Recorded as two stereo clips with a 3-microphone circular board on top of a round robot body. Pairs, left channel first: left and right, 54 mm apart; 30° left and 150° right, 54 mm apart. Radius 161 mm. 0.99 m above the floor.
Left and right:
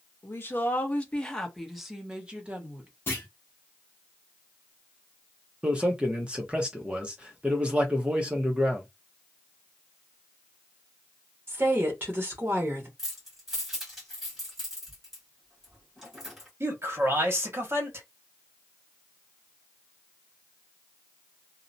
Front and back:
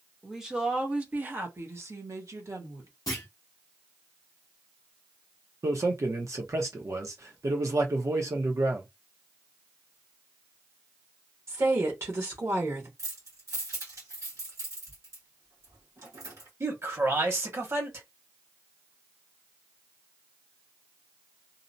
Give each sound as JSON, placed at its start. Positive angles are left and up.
{"t": 0.2, "sound": "a woman speaking", "azimuth_deg": 125, "distance_m": 1.0}
{"t": 3.1, "sound": "a clunk", "azimuth_deg": 35, "distance_m": 0.5}
{"t": 5.6, "sound": "a man speaking", "azimuth_deg": -160, "distance_m": 0.8}
{"t": 11.5, "sound": "a woman speaking", "azimuth_deg": -135, "distance_m": 1.2}
{"t": 13.0, "sound": "keys jangling", "azimuth_deg": -175, "distance_m": 1.6}
{"t": 16.6, "sound": "a man speaking", "azimuth_deg": -120, "distance_m": 1.4}